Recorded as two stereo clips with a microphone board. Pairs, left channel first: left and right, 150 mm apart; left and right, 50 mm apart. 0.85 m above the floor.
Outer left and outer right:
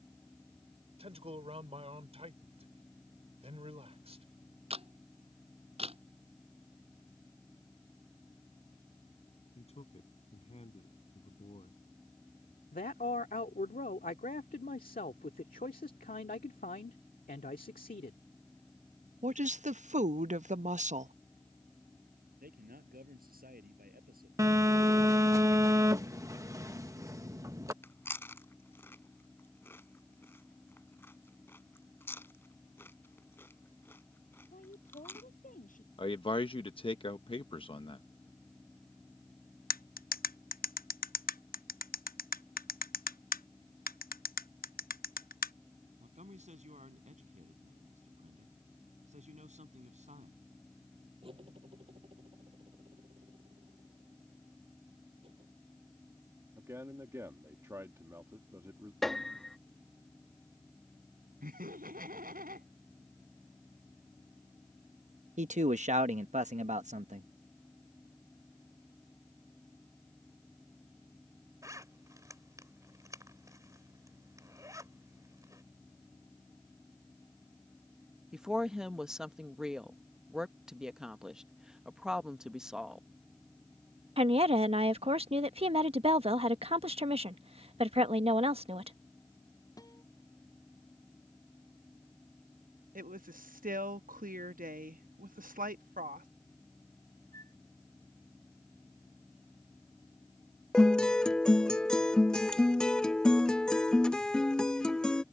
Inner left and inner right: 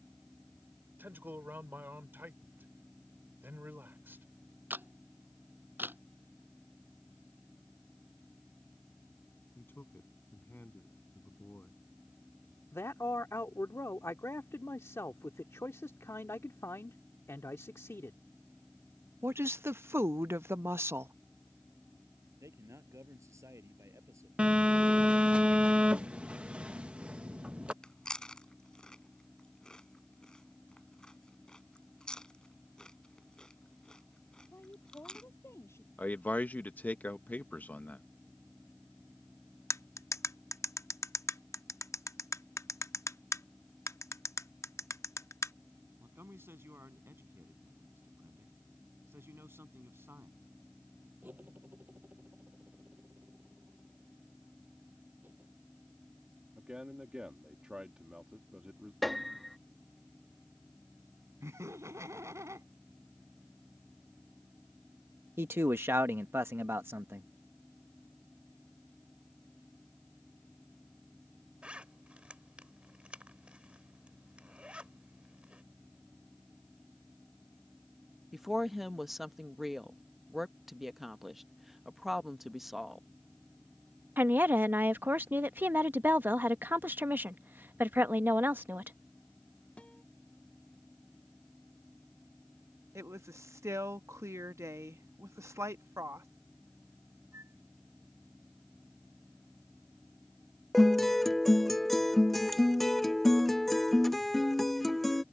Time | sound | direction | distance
1.0 | a man speaking | 45° right (ahead or behind) | ?
4.7 | a camera shutter | 40° right (ahead or behind) | ?
9.6 | a man speaking | 45° left (ahead or behind) | ?
12.7 | a man speaking | 70° left (ahead or behind) | ?
19.2 | a woman speaking | 55° right (ahead or behind) | ?
22.4 | a man speaking | 75° right (ahead or behind) | ?
24.4 | a phone buzzing | 20° right (ahead or behind) | ?
27.8 | chewing | 15° left (ahead or behind) | ?
34.5 | a woman speaking | 60° left (ahead or behind) | ?
36.0 | a man speaking | 35° left (ahead or behind) | ?
39.7 | cutlery clinking | 75° left (ahead or behind) | ?
46.0 | a man speaking | 50° right (ahead or behind) | ?
51.2 | cutlery clinking | 35° right (ahead or behind) | ?
56.6 | a man speaking | 20° right (ahead or behind) | ?
59.0 | a piano | centre (ahead or behind) | ?
61.4 | laughter | 70° right (ahead or behind) | ?
65.4 | a man speaking | 50° right (ahead or behind) | ?
71.6 | a zipper | 20° right (ahead or behind) | ?
78.3 | a woman speaking | 5° right (ahead or behind) | ?
84.2 | a woman speaking | 40° right (ahead or behind) | ?
89.8 | a guitar | 25° left (ahead or behind) | ?
93.0 | a woman speaking | 65° right (ahead or behind) | ?
97.3 | a flute | 70° right (ahead or behind) | ?
100.7 | a guitar | 5° left (ahead or behind) | ?